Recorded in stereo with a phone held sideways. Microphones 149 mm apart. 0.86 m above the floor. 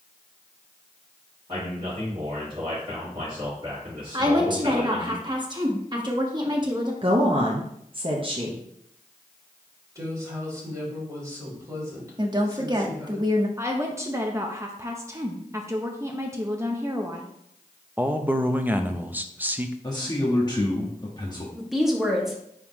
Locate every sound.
1.5 s a man speaking: 35° right (ahead or behind), 3 m
4.1 s a woman speaking: 30° right (ahead or behind), 1.5 m
7.0 s a woman speaking: 35° right (ahead or behind), 0.9 m
9.9 s a woman speaking: 25° right (ahead or behind), 3 m
12.2 s a woman speaking: 30° right (ahead or behind), 1.1 m
13.6 s a woman speaking: 20° right (ahead or behind), 0.7 m
18.0 s a man speaking: 10° right (ahead or behind), 0.6 m
19.8 s a man speaking: 30° left (ahead or behind), 1.1 m
21.6 s a woman speaking: centre (ahead or behind), 1.6 m